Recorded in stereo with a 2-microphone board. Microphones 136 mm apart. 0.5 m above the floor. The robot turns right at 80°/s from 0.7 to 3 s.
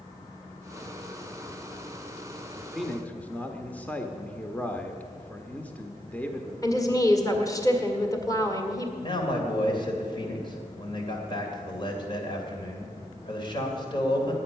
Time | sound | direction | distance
2.6 | a man speaking | 20° right | 1.0 m
6.6 | a woman speaking | 25° left (ahead or behind) | 1.8 m
9.0 | a man speaking | 35° left (ahead or behind) | 2.5 m